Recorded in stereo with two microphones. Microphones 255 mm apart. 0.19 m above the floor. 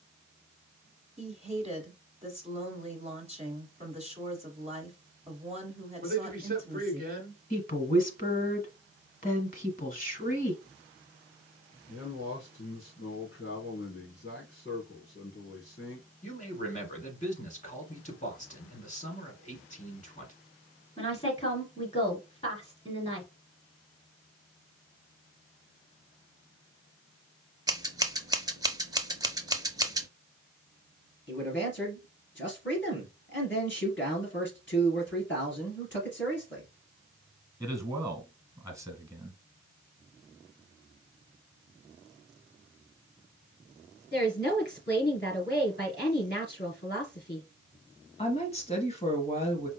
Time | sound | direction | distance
1.2 | a woman speaking | 25° right (ahead or behind) | 1.5 m
6.0 | a man speaking | 35° right (ahead or behind) | 1.5 m
7.5 | a woman speaking | 35° left (ahead or behind) | 1.5 m
11.9 | a man speaking | 45° left (ahead or behind) | 2.5 m
16.2 | a man speaking | 30° left (ahead or behind) | 1.9 m
21.0 | a woman speaking | 25° left (ahead or behind) | 2.5 m
27.7 | scissors | 15° right (ahead or behind) | 0.5 m
31.3 | a man speaking | 45° left (ahead or behind) | 3 m
37.6 | a man speaking | 10° right (ahead or behind) | 1.5 m
44.1 | a woman speaking | 45° left (ahead or behind) | 2.5 m
48.2 | a woman speaking | 25° left (ahead or behind) | 1.4 m